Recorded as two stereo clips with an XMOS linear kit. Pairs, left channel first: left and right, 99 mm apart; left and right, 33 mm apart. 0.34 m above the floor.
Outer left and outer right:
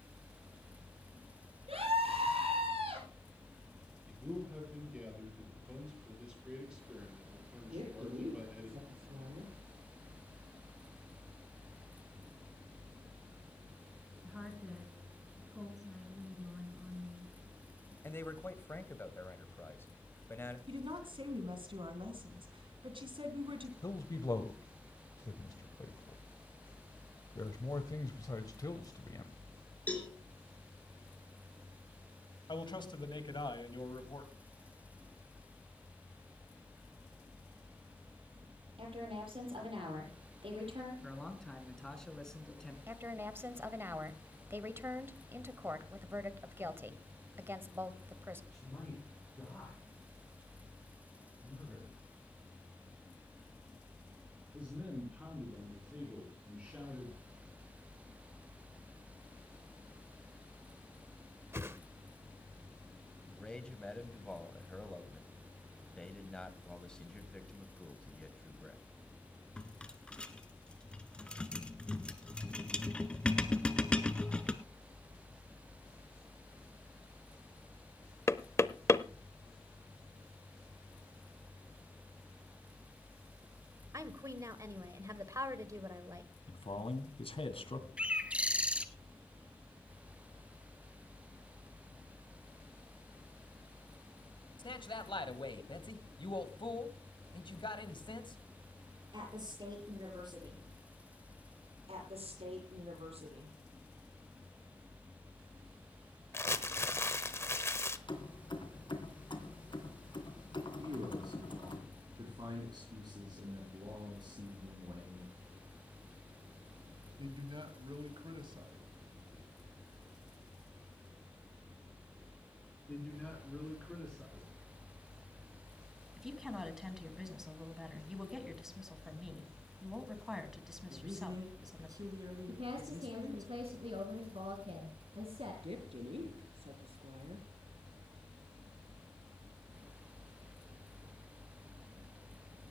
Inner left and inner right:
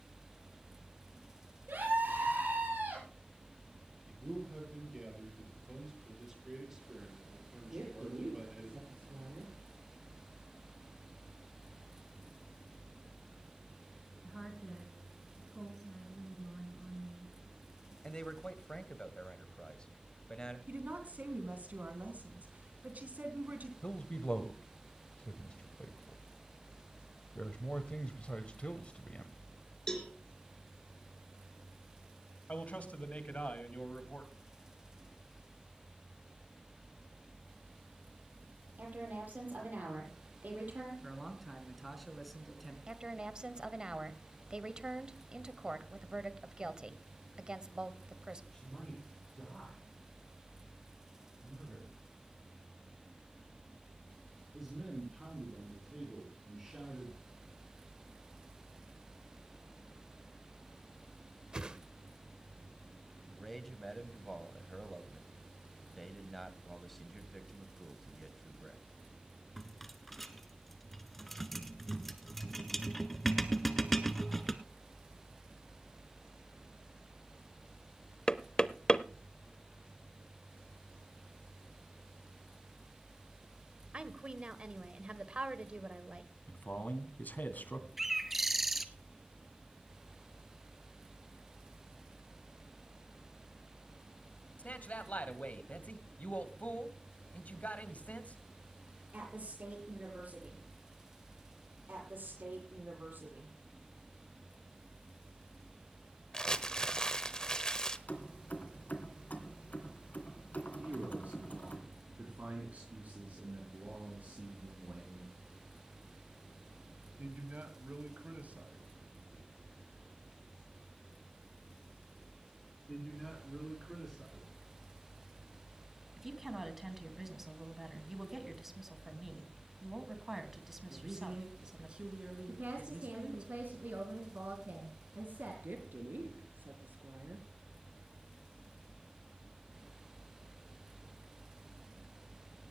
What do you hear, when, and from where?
1.7 s a scream: 85° right, 8.5 m; by 3.1 s 80° right, 9.5 m
4.1 s a man speaking: 10° right (ahead or behind), 8.5 m
7.7 s a woman speaking: 70° right (ahead or behind), 6.5 m
14.2 s a woman speaking: 5° right (ahead or behind), 3.5 m
18.0 s a man speaking: 25° left (ahead or behind), 1.6 m
20.7 s a woman speaking: 60° right (ahead or behind), 3.5 m
23.8 s a man speaking: 40° left (ahead or behind), 1.2 m
29.9 s a cowbell: 15° left (ahead or behind), 4 m
32.5 s a man speaking: 50° left (ahead or behind), 2.5 m
38.8 s a woman speaking: 65° right (ahead or behind), 8.5 m
41.0 s a man speaking: 5° left (ahead or behind), 3.5 m
42.9 s a woman speaking: 25° right (ahead or behind), 1.4 m
48.5 s a man speaking: 5° left (ahead or behind), 6.5 m
54.5 s a man speaking: 10° right (ahead or behind), 4.5 m
61.5 s a whoosh: 25° right (ahead or behind), 0.9 m
63.3 s a man speaking: 10° left (ahead or behind), 1.9 m
69.6 s a rattle: 10° left (ahead or behind), 1.2 m
78.3 s knocking: 30° left (ahead or behind), 0.6 m
83.9 s a woman speaking: 35° right (ahead or behind), 1.5 m
86.5 s a man speaking: 70° left (ahead or behind), 2.5 m
88.0 s a bird: 10° right (ahead or behind), 1.1 m
94.6 s a man speaking: 55° left (ahead or behind), 2 m
99.1 s a woman speaking: 45° right (ahead or behind), 7 m
101.9 s a woman speaking: 80° right, 8.5 m
106.3 s crumpling: 25° left (ahead or behind), 1.1 m
108.1 s keys jangling: 55° left (ahead or behind), 2.5 m
110.8 s a man speaking: 50° right (ahead or behind), 4.5 m
117.2 s a man speaking: 55° right (ahead or behind), 2.5 m
122.9 s a man speaking: 10° left (ahead or behind), 5 m
126.2 s a woman speaking: 5° right (ahead or behind), 3 m
130.9 s a man speaking: 35° right (ahead or behind), 4 m
132.5 s a woman speaking: 70° right (ahead or behind), 4 m
135.6 s a woman speaking: 75° right (ahead or behind), 4.5 m